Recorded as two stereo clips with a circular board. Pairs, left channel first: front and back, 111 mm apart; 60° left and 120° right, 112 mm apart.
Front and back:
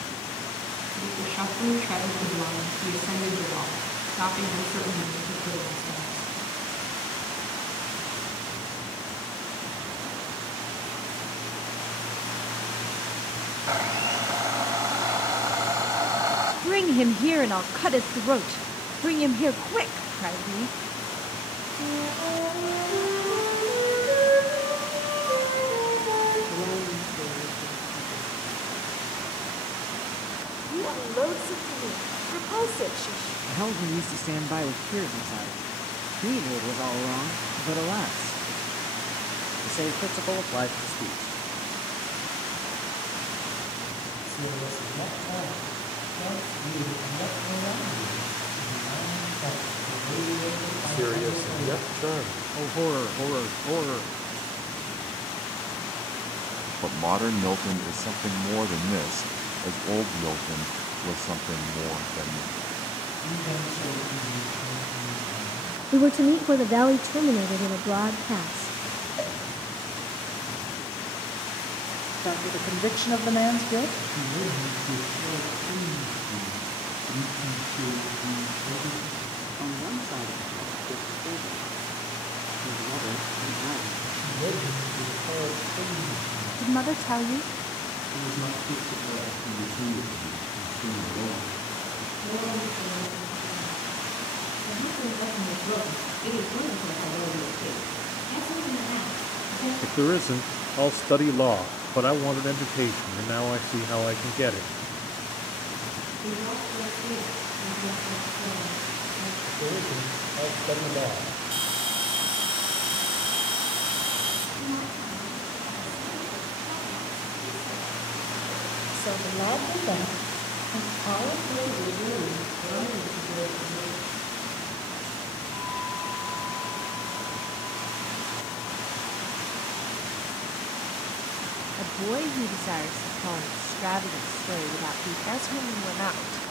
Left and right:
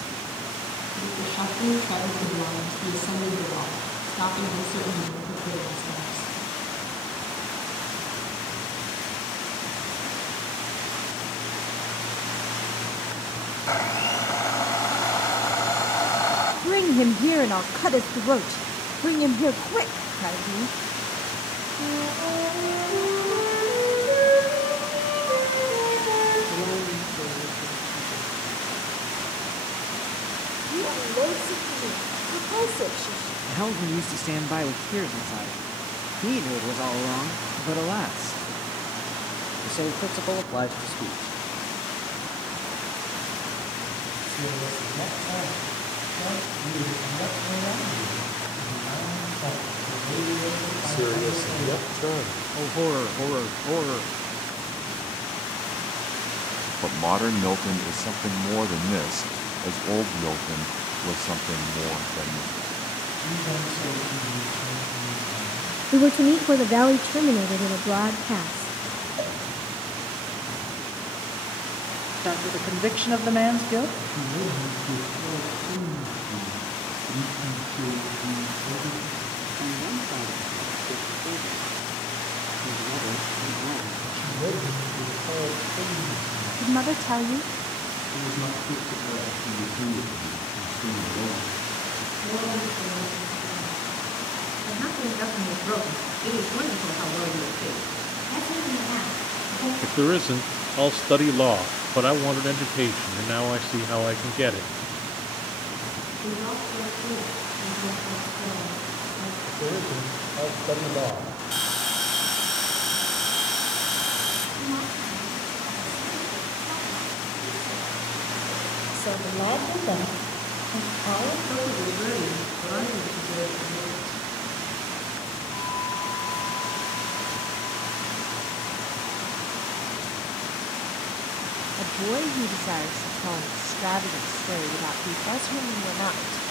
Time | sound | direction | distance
1.0 | a woman speaking | 100° left | 6.5 m
13.7 | a blender | 120° left | 2.5 m
16.6 | a woman speaking | 100° left | 0.7 m
21.8 | a flute | 145° right | 6 m
26.5 | a woman speaking | 35° left | 2 m
30.7 | a woman speaking | 85° right | 2.5 m
33.5 | a man speaking | 150° left | 0.5 m
39.6 | a man speaking | 50° left | 1.0 m
44.2 | a man speaking | 25° left | 5.5 m
50.8 | a man speaking | 105° left | 1.5 m
52.5 | a man speaking | 65° right | 0.5 m
56.8 | a man speaking | 155° left | 0.7 m
63.2 | a man speaking | 15° left | 5 m
65.9 | a woman speaking | 170° right | 0.7 m
69.2 | a cowbell | 95° right | 1.5 m
72.2 | a woman speaking | 45° right | 1.7 m
74.0 | a man speaking | 150° right | 5.5 m
79.6 | a man speaking | 120° right | 1.6 m
84.0 | a man speaking | 155° right | 3.5 m
86.6 | a woman speaking | 65° right | 1.1 m
88.1 | a man speaking | 25° left | 7 m
92.2 | a woman speaking | 165° right | 9.5 m
94.7 | a woman speaking | 20° right | 6.5 m
98.3 | a woman speaking | 5° left | 7 m
99.8 | a man speaking | 45° right | 0.5 m
106.2 | a woman speaking | 170° right | 9.5 m
109.5 | a man speaking | 175° left | 3.5 m
111.5 | a bell | 145° left | 5.5 m
114.6 | a man speaking | 165° right | 7 m
118.9 | a woman speaking | 35° left | 3.5 m
121.5 | a woman speaking | 150° left | 8.5 m
125.5 | a bell | 120° left | 5 m
131.8 | a woman speaking | 135° right | 0.7 m
135.3 | a woman speaking | 45° left | 1.0 m